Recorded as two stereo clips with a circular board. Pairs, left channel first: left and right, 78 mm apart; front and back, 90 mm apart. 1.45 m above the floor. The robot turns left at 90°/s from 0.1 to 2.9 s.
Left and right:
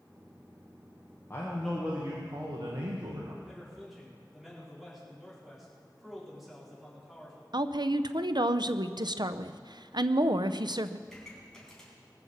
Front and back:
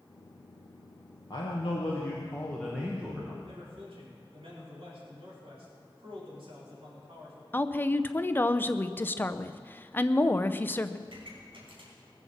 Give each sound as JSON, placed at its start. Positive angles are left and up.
{"t": 1.3, "sound": "a man speaking", "azimuth_deg": 35, "distance_m": 1.8}
{"t": 3.4, "sound": "a man speaking", "azimuth_deg": -175, "distance_m": 4.5}
{"t": 7.5, "sound": "a woman speaking", "azimuth_deg": -65, "distance_m": 0.6}
{"t": 11.1, "sound": "a pop", "azimuth_deg": 175, "distance_m": 4.0}